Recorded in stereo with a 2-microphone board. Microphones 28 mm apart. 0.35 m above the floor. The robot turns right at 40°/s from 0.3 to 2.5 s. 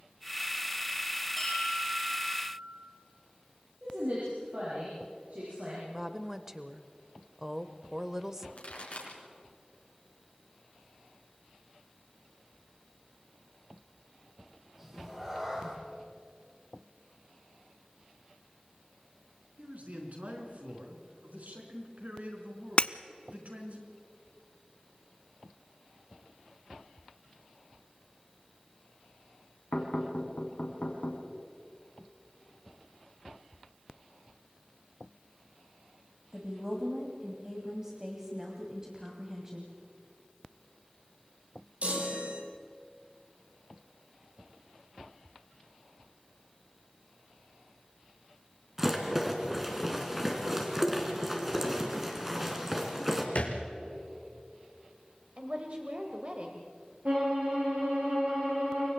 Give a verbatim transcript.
Isn't it funny? She exclaimed. Robin went to her. Oh, poor little... Here's the entire floor of the second period of the world. The trans... The bewilderment in Abram's face melted into comprehension. And what did you wear at the wedding?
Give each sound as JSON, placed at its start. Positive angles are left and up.
{"t": 1.4, "sound": "a bell", "azimuth_deg": 170, "distance_m": 7.0}
{"t": 3.8, "sound": "a woman speaking", "side_deg": -50, "distance_m": 8.5}
{"t": 5.9, "sound": "a woman speaking", "side_deg": -10, "distance_m": 0.9}
{"t": 8.6, "sound": "a pop", "side_deg": 55, "distance_m": 5.5}
{"t": 14.8, "sound": "a cat meowing", "side_deg": -10, "distance_m": 6.0}
{"t": 19.6, "sound": "a man speaking", "side_deg": -60, "distance_m": 4.5}
{"t": 22.8, "sound": "breaking glass", "side_deg": 45, "distance_m": 0.6}
{"t": 29.7, "sound": "knocking", "side_deg": 55, "distance_m": 3.0}
{"t": 36.3, "sound": "a woman speaking", "side_deg": -20, "distance_m": 2.5}
{"t": 41.8, "sound": "a chime", "side_deg": -55, "distance_m": 3.5}
{"t": 48.8, "sound": "a rattle", "side_deg": -10, "distance_m": 3.0}
{"t": 53.4, "sound": "a thud", "side_deg": 65, "distance_m": 4.5}
{"t": 55.4, "sound": "a woman speaking", "side_deg": -40, "distance_m": 1.9}
{"t": 57.0, "sound": "a violin", "side_deg": -50, "distance_m": 8.5}